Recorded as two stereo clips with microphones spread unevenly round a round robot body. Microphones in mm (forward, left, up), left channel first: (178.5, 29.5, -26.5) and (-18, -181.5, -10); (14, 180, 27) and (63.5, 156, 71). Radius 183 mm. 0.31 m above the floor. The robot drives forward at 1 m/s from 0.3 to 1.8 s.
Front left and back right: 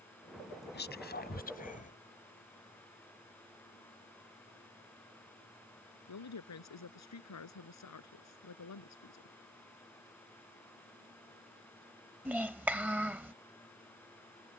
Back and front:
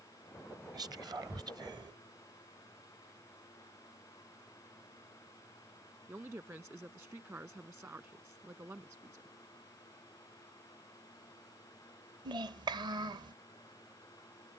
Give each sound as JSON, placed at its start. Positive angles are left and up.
{"t": 0.7, "sound": "whispering", "azimuth_deg": 0}
{"t": 6.1, "sound": "a woman speaking", "azimuth_deg": 25}
{"t": 12.2, "sound": "a child speaking", "azimuth_deg": -45}